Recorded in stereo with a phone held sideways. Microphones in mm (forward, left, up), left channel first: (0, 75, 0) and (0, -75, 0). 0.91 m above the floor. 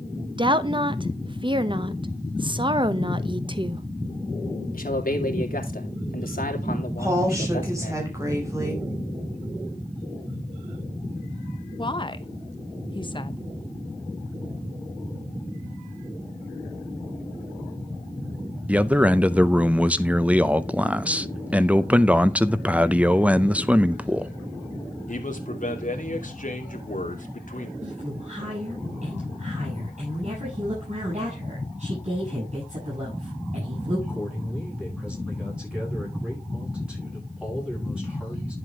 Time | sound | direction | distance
0.4 | a woman speaking | 35° right (ahead or behind) | 0.8 m
4.7 | a man speaking | 70° left (ahead or behind) | 2.5 m
7.0 | a woman speaking | 20° right (ahead or behind) | 5 m
11.8 | a woman speaking | 35° left (ahead or behind) | 0.8 m
18.7 | a man speaking | 10° right (ahead or behind) | 0.6 m
25.1 | a man speaking | 60° left (ahead or behind) | 2.5 m
27.8 | a woman speaking | 50° right (ahead or behind) | 7.5 m
34.1 | a man speaking | 5° right (ahead or behind) | 9 m